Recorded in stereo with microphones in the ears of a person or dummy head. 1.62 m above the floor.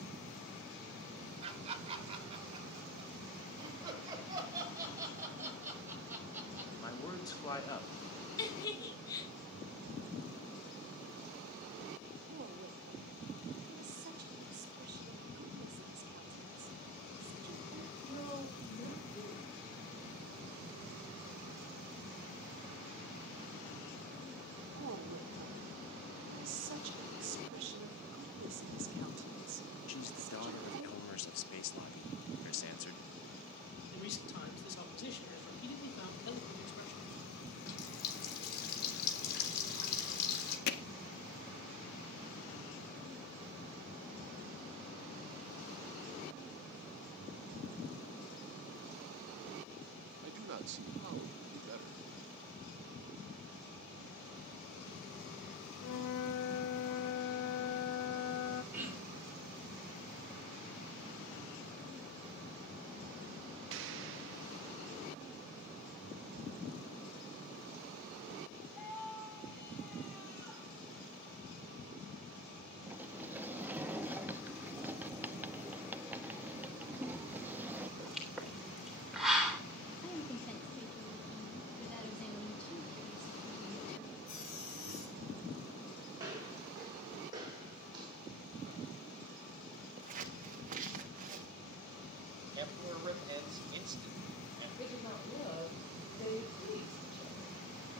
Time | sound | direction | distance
1.4 | laughter | 35° right (ahead or behind) | 5 m
6.8 | a man speaking | 25° left (ahead or behind) | 1.6 m
8.4 | a giggle | 20° left (ahead or behind) | 2 m
12.3 | a woman speaking | 50° right (ahead or behind) | 1.7 m
18.0 | a woman speaking | 45° left (ahead or behind) | 10 m
24.8 | a woman speaking | 70° right (ahead or behind) | 1.6 m
29.9 | a man speaking | 75° left (ahead or behind) | 0.9 m
33.9 | a man speaking | 60° left (ahead or behind) | 3 m
37.6 | a running tap | 55° left (ahead or behind) | 3.5 m
40.7 | hammering | 55° left (ahead or behind) | 1.0 m
50.2 | a man speaking | 60° right (ahead or behind) | 0.6 m
55.8 | a flute | 75° left (ahead or behind) | 0.5 m
58.7 | throat clearing | 10° right (ahead or behind) | 8.5 m
63.7 | an explosion | 65° right (ahead or behind) | 0.9 m
68.7 | a scream | 10° left (ahead or behind) | 8 m
72.9 | a sliding door | 10° right (ahead or behind) | 0.7 m
78.0 | a pop | centre (ahead or behind) | 3.5 m
80.0 | a woman speaking | 10° left (ahead or behind) | 1.4 m
84.3 | a zipper | 50° left (ahead or behind) | 8 m
86.2 | footsteps | 20° right (ahead or behind) | 5.5 m
90.0 | scissors | 40° right (ahead or behind) | 1.3 m
92.5 | a man speaking | 25° right (ahead or behind) | 2.5 m
94.8 | a woman speaking | 30° left (ahead or behind) | 3 m